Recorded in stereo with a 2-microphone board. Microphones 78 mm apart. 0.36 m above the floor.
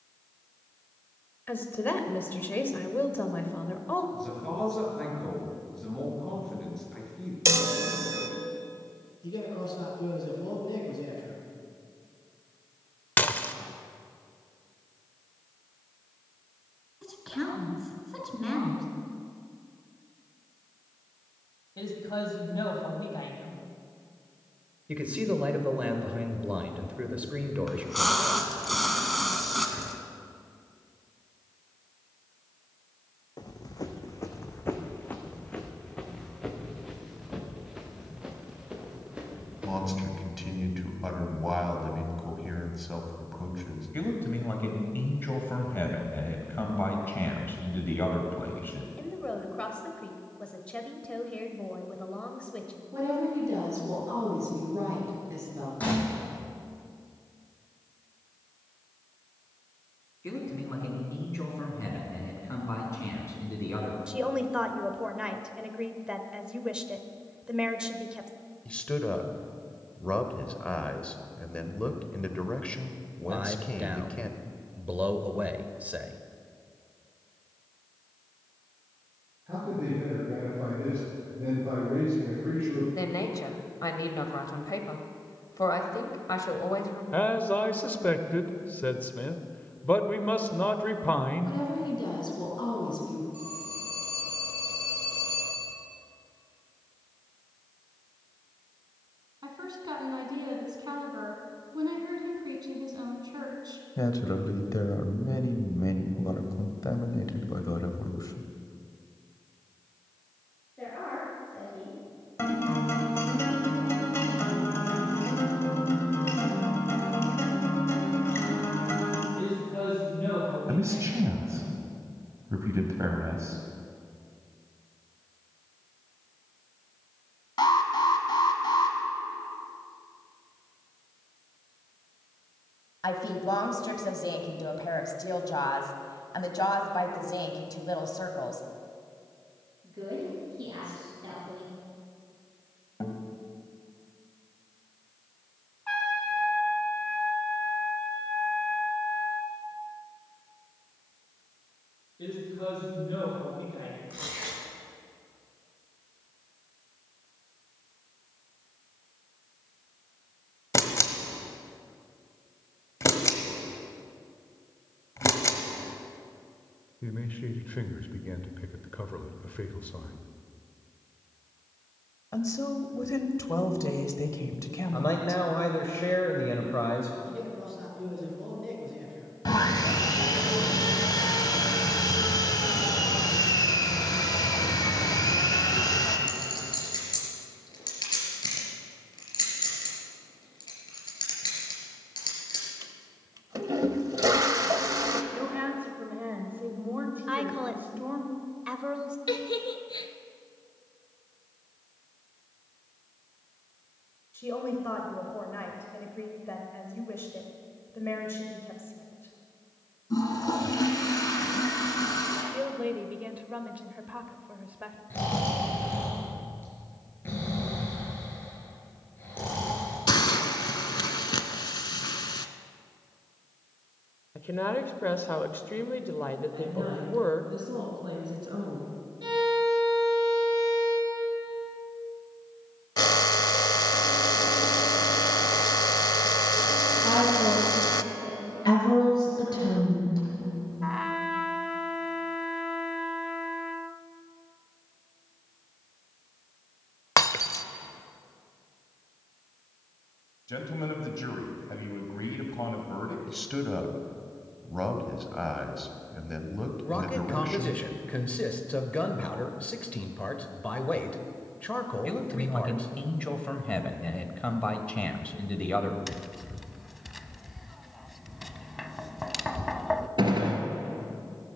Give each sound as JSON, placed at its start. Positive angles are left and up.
{"t": 1.5, "sound": "a woman speaking", "side_deg": 25, "distance_m": 1.4}
{"t": 4.1, "sound": "a man speaking", "side_deg": 5, "distance_m": 5.5}
{"t": 7.5, "sound": "a chime", "side_deg": -40, "distance_m": 0.9}
{"t": 9.2, "sound": "a man speaking", "side_deg": 65, "distance_m": 4.5}
{"t": 13.2, "sound": "dishes clattering", "side_deg": 25, "distance_m": 0.6}
{"t": 17.0, "sound": "a woman speaking", "side_deg": 0, "distance_m": 4.5}
{"t": 21.8, "sound": "a man speaking", "side_deg": 60, "distance_m": 1.8}
{"t": 24.9, "sound": "a man speaking", "side_deg": -20, "distance_m": 1.7}
{"t": 27.7, "sound": "a splash", "side_deg": 0, "distance_m": 1.4}
{"t": 33.4, "sound": "running footsteps", "side_deg": 60, "distance_m": 1.6}
{"t": 39.6, "sound": "a man speaking", "side_deg": 0, "distance_m": 2.5}
{"t": 43.9, "sound": "a man speaking", "side_deg": 25, "distance_m": 2.0}
{"t": 49.0, "sound": "a woman speaking", "side_deg": 15, "distance_m": 1.4}
{"t": 52.9, "sound": "a woman speaking", "side_deg": -40, "distance_m": 6.0}
{"t": 55.8, "sound": "a gunshot", "side_deg": 20, "distance_m": 6.0}
{"t": 60.2, "sound": "a man speaking", "side_deg": 35, "distance_m": 4.5}
{"t": 64.1, "sound": "a woman speaking", "side_deg": -10, "distance_m": 1.1}
{"t": 68.7, "sound": "a man speaking", "side_deg": 15, "distance_m": 1.2}
{"t": 73.3, "sound": "a man speaking", "side_deg": -20, "distance_m": 0.9}
{"t": 79.5, "sound": "a man speaking", "side_deg": -30, "distance_m": 7.5}
{"t": 83.0, "sound": "a woman speaking", "side_deg": 50, "distance_m": 1.5}
{"t": 87.1, "sound": "a man speaking", "side_deg": 20, "distance_m": 0.9}
{"t": 91.4, "sound": "a woman speaking", "side_deg": 75, "distance_m": 4.5}
{"t": 93.3, "sound": "a phone ringing", "side_deg": -20, "distance_m": 8.0}
{"t": 99.4, "sound": "a woman speaking", "side_deg": -65, "distance_m": 2.5}
{"t": 104.0, "sound": "a man speaking", "side_deg": 50, "distance_m": 1.3}
{"t": 110.8, "sound": "a woman speaking", "side_deg": 10, "distance_m": 7.5}
{"t": 112.4, "sound": "a guitar", "side_deg": 35, "distance_m": 1.9}
{"t": 119.4, "sound": "a man speaking", "side_deg": 20, "distance_m": 7.0}
{"t": 120.7, "sound": "a man speaking", "side_deg": -40, "distance_m": 1.6}
{"t": 127.6, "sound": "an alarm", "side_deg": 70, "distance_m": 1.9}
{"t": 133.0, "sound": "a woman speaking", "side_deg": 60, "distance_m": 1.8}
{"t": 139.8, "sound": "a woman speaking", "side_deg": -55, "distance_m": 4.5}
{"t": 143.0, "sound": "a guitar", "side_deg": 45, "distance_m": 2.0}
{"t": 145.9, "sound": "a trumpet", "side_deg": 10, "distance_m": 4.5}
{"t": 152.2, "sound": "a man speaking", "side_deg": 70, "distance_m": 7.0}
{"t": 154.1, "sound": "a camera shutter", "side_deg": -25, "distance_m": 7.5}
{"t": 160.7, "sound": "a camera shutter", "side_deg": 40, "distance_m": 1.3}
{"t": 167.0, "sound": "a man speaking", "side_deg": 20, "distance_m": 1.1}
{"t": 172.3, "sound": "a woman speaking", "side_deg": 45, "distance_m": 1.3}
{"t": 174.9, "sound": "a man speaking", "side_deg": 40, "distance_m": 1.1}
{"t": 177.3, "sound": "a man speaking", "side_deg": -5, "distance_m": 6.0}
{"t": 179.4, "sound": "sawing", "side_deg": 65, "distance_m": 1.6}
{"t": 186.3, "sound": "a clink", "side_deg": 65, "distance_m": 3.5}
{"t": 192.8, "sound": "a toilet flushing", "side_deg": -55, "distance_m": 0.8}
{"t": 195.3, "sound": "a woman speaking", "side_deg": -25, "distance_m": 1.9}
{"t": 197.3, "sound": "a woman speaking", "side_deg": -15, "distance_m": 1.0}
{"t": 199.3, "sound": "a giggle", "side_deg": 75, "distance_m": 0.9}
{"t": 204.3, "sound": "a woman speaking", "side_deg": 30, "distance_m": 1.7}
{"t": 210.1, "sound": "a toilet flushing", "side_deg": 55, "distance_m": 2.5}
{"t": 212.5, "sound": "a woman speaking", "side_deg": -20, "distance_m": 1.2}
{"t": 215.1, "sound": "snoring", "side_deg": 30, "distance_m": 4.0}
{"t": 220.1, "sound": "a hiss", "side_deg": 75, "distance_m": 0.8}
{"t": 224.3, "sound": "a woman speaking", "side_deg": 25, "distance_m": 0.9}
{"t": 226.5, "sound": "a woman speaking", "side_deg": -75, "distance_m": 4.0}
{"t": 229.2, "sound": "a violin", "side_deg": -80, "distance_m": 4.0}
{"t": 233.0, "sound": "a drill", "side_deg": 55, "distance_m": 0.5}
{"t": 237.0, "sound": "a woman speaking", "side_deg": 60, "distance_m": 7.0}
{"t": 240.8, "sound": "a trumpet", "side_deg": -5, "distance_m": 0.7}
{"t": 247.2, "sound": "breaking glass", "side_deg": 45, "distance_m": 0.5}
{"t": 250.5, "sound": "a man speaking", "side_deg": 55, "distance_m": 2.0}
{"t": 253.3, "sound": "a man speaking", "side_deg": 0, "distance_m": 1.7}
{"t": 256.8, "sound": "a man speaking", "side_deg": 20, "distance_m": 1.1}
{"t": 262.1, "sound": "a man speaking", "side_deg": 15, "distance_m": 1.3}
{"t": 266.1, "sound": "tapping", "side_deg": 0, "distance_m": 0.6}
{"t": 270.2, "sound": "a gunshot", "side_deg": -90, "distance_m": 1.9}